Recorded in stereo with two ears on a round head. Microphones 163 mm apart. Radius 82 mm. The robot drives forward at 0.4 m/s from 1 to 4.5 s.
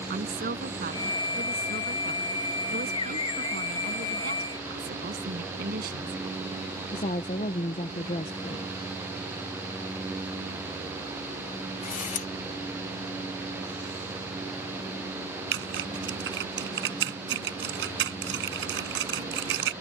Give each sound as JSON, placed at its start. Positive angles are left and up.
{"t": 0.1, "sound": "a woman speaking", "side_deg": -45}
{"t": 6.9, "sound": "a woman speaking", "side_deg": 35}
{"t": 11.8, "sound": "a camera shutter", "side_deg": 40}
{"t": 15.5, "sound": "typing on a keyboard", "side_deg": -60}